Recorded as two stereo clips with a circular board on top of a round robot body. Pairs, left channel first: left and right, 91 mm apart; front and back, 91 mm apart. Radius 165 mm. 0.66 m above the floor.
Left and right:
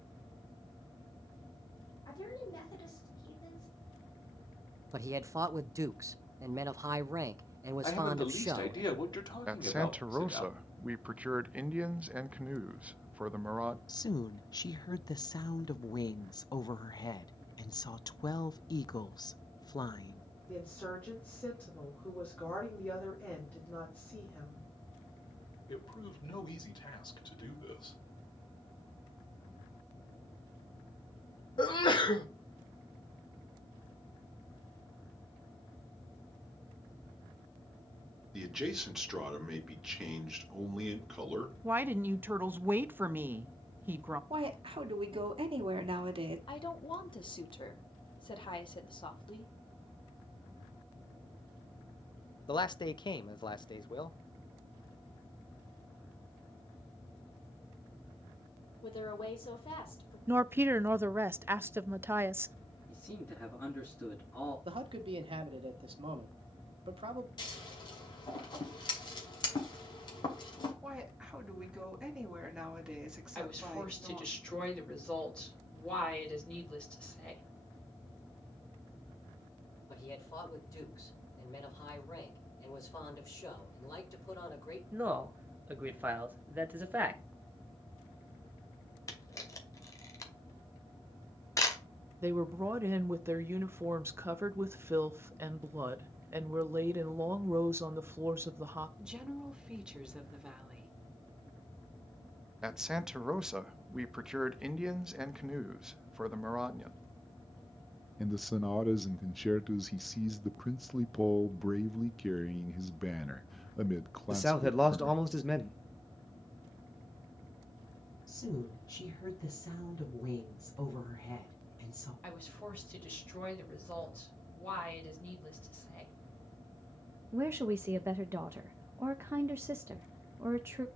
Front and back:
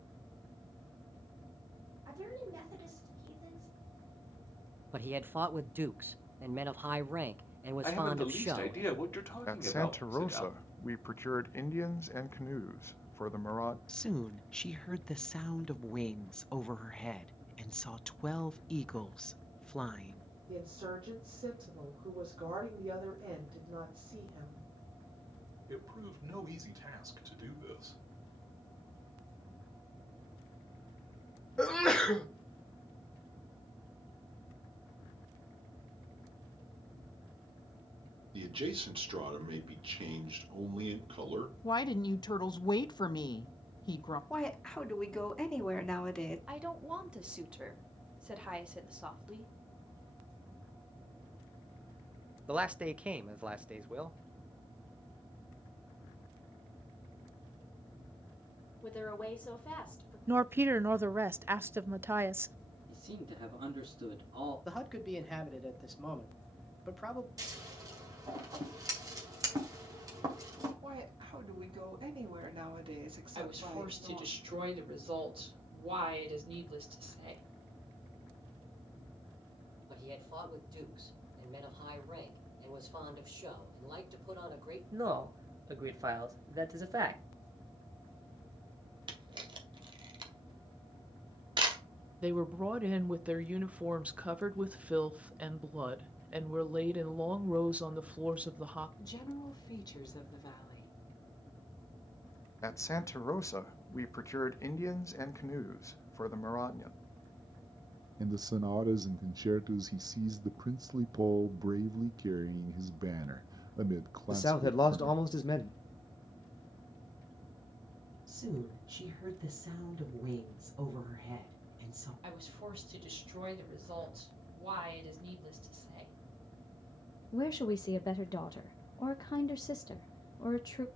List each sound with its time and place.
2.0 s a woman speaking: 135° left, 3 m
4.9 s a man speaking: 125° right, 0.6 m
7.8 s a man speaking: 65° left, 1.9 m
9.5 s a man speaking: 30° right, 0.6 m
13.9 s a woman speaking: 80° left, 0.6 m
20.5 s a woman speaking: 165° left, 2.5 m
25.7 s a man speaking: 130° left, 2.5 m
31.6 s a sneeze: 80° left, 1.9 m
38.3 s a man speaking: 175° right, 2 m
41.6 s a woman speaking: 25° right, 0.7 m
44.3 s a woman speaking: 80° right, 1.5 m
46.5 s a woman speaking: 105° left, 1.8 m
52.5 s a man speaking: 105° left, 0.7 m
58.8 s a woman speaking: 75° left, 2.5 m
60.3 s a woman speaking: 135° right, 0.5 m
62.9 s a man speaking: 160° left, 6.5 m
64.7 s a man speaking: 90° right, 1.5 m
67.4 s scissors: 130° left, 2.5 m
70.8 s a woman speaking: 170° right, 2.5 m
73.3 s a woman speaking: 170° left, 4 m
79.9 s a man speaking: 145° left, 4.5 m
84.9 s a man speaking: 150° right, 1.4 m
89.1 s a camera shutter: 145° left, 1.5 m
92.2 s a woman speaking: 115° right, 0.9 m
99.0 s a woman speaking: 10° right, 1.3 m
102.6 s a man speaking: 10° right, 0.9 m
108.2 s a man speaking: straight behind, 0.6 m
114.3 s a man speaking: straight ahead, 0.6 m
118.3 s a woman speaking: 140° left, 5 m
122.2 s a woman speaking: 165° left, 4 m
127.3 s a woman speaking: 35° right, 0.7 m